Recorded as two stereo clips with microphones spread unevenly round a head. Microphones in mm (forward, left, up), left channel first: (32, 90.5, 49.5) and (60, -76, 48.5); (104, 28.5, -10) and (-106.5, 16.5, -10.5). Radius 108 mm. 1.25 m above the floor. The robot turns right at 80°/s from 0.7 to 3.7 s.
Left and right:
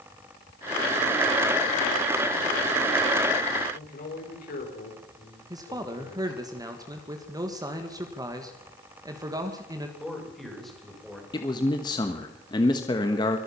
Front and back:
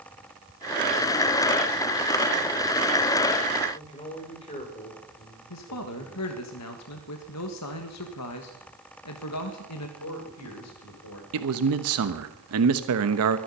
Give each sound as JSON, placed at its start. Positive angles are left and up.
{"t": 3.7, "sound": "a man speaking", "azimuth_deg": 65, "distance_m": 4.5}
{"t": 5.5, "sound": "a man speaking", "azimuth_deg": -10, "distance_m": 1.7}
{"t": 10.0, "sound": "a man speaking", "azimuth_deg": 10, "distance_m": 5.0}
{"t": 11.3, "sound": "a man speaking", "azimuth_deg": 170, "distance_m": 1.1}